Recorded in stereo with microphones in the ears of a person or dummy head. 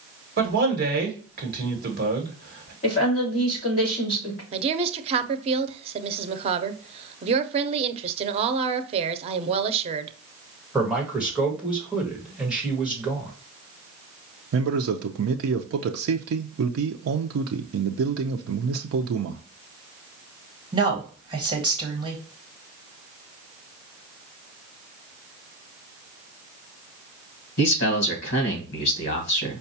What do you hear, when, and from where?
0.4 s a man speaking: 50° right (ahead or behind), 1.3 m
2.8 s a woman speaking: 35° left (ahead or behind), 3 m
4.5 s a woman speaking: 35° right (ahead or behind), 0.6 m
10.7 s a man speaking: 10° right (ahead or behind), 1.4 m
14.5 s a man speaking: 70° right (ahead or behind), 0.5 m
20.7 s a woman speaking: 25° right (ahead or behind), 1.3 m
27.6 s a man speaking: 55° left (ahead or behind), 1.5 m